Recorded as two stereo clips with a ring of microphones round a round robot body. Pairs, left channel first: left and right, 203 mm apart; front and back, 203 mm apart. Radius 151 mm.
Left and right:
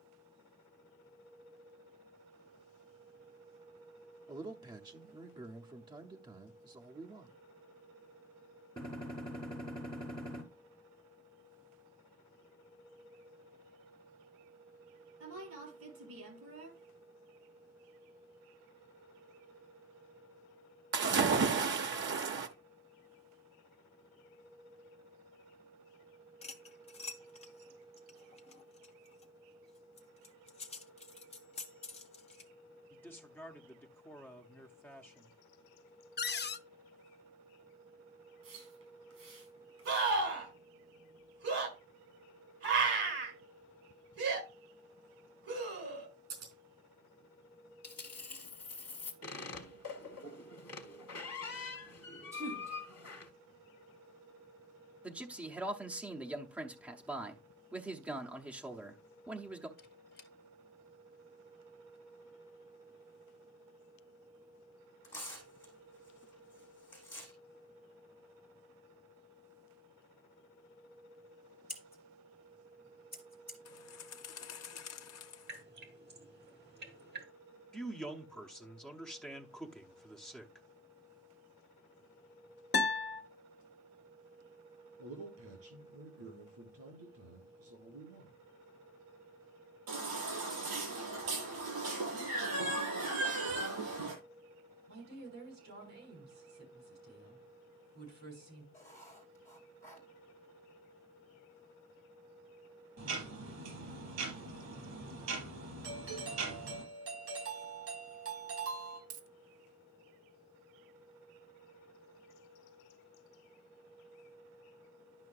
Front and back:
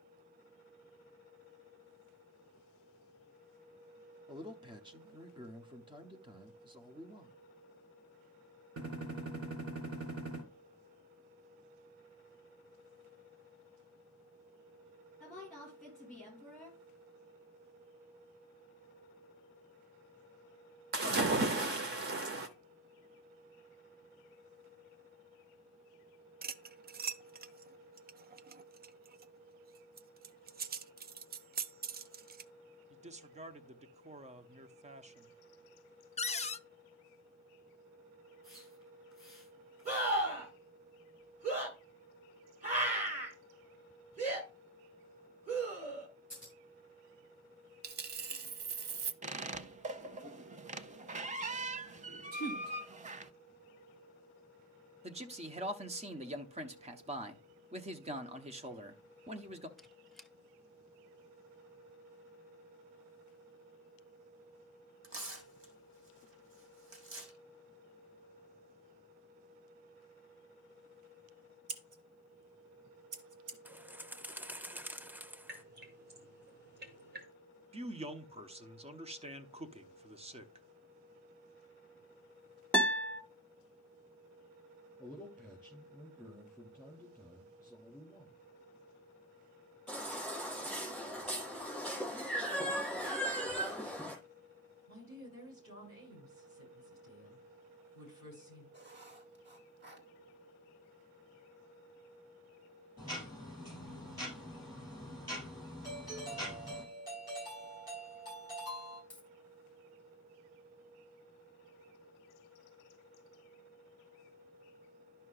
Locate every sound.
4.3 s a man speaking: 140° right, 0.8 m
8.8 s a gunshot: 170° left, 3.5 m
15.2 s a woman speaking: 90° right, 7 m
20.9 s a splash: 130° right, 0.7 m
26.4 s cutlery clinking: 145° left, 0.5 m
32.9 s a man speaking: 165° left, 0.7 m
36.2 s a cupboard door: 60° left, 0.6 m
38.4 s a splash: 100° right, 6 m
39.9 s a scream: 115° right, 4 m
46.3 s scissors: 95° right, 4 m
47.8 s a dropped coin: 135° left, 0.7 m
49.2 s a squeak: 125° left, 0.6 m
52.3 s a woman speaking: 170° right, 2.5 m
55.0 s a man speaking: 170° right, 0.9 m
59.8 s a squeak: 90° left, 0.9 m
65.0 s tearing paper: 160° left, 3.5 m
71.7 s scissors: 175° left, 1.6 m
73.7 s a bird: 95° left, 0.6 m
75.5 s dripping: 135° right, 1.7 m
77.7 s a man speaking: 170° left, 0.9 m
82.7 s a guitar: 85° left, 1.3 m
85.0 s a man speaking: 95° right, 7.5 m
89.9 s a baby crying: 90° right, 8 m
94.9 s a woman speaking: 125° right, 6.5 m
98.7 s writing: 150° left, 1.9 m
103.0 s ticking: 100° right, 5 m
105.8 s a doorbell: 100° right, 5 m
109.1 s a dropped coin: 85° right, 0.9 m